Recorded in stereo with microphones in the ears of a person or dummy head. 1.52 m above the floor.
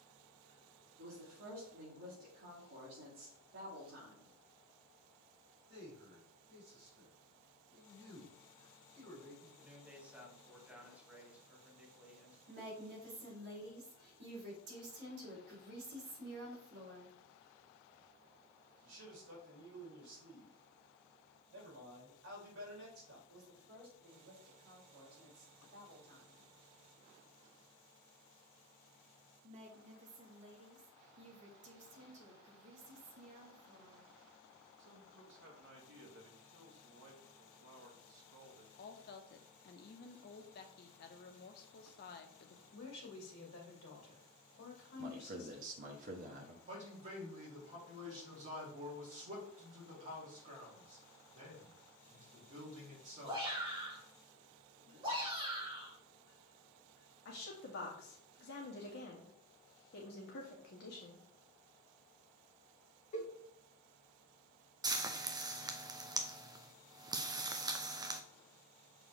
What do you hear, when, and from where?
1.0 s a woman speaking: 55° right (ahead or behind), 3 m
5.7 s a man speaking: 60° right (ahead or behind), 4 m
9.6 s a man speaking: 5° right (ahead or behind), 2 m
12.5 s a woman speaking: 55° right (ahead or behind), 3.5 m
18.8 s a man speaking: 60° right (ahead or behind), 3 m
23.3 s a woman speaking: 55° right (ahead or behind), 3.5 m
29.4 s a woman speaking: 35° right (ahead or behind), 1.7 m
34.8 s a man speaking: 60° right (ahead or behind), 1.7 m
38.8 s a woman speaking: 55° left (ahead or behind), 1.1 m
42.7 s a woman speaking: 75° left (ahead or behind), 2.5 m
45.0 s a man speaking: 45° right (ahead or behind), 1.0 m
46.7 s a man speaking: 35° right (ahead or behind), 3 m
53.3 s a shout: 25° right (ahead or behind), 2.5 m
57.2 s a woman speaking: 60° left (ahead or behind), 2.0 m
63.1 s a cowbell: 40° left (ahead or behind), 2 m
64.8 s frying: 20° right (ahead or behind), 0.6 m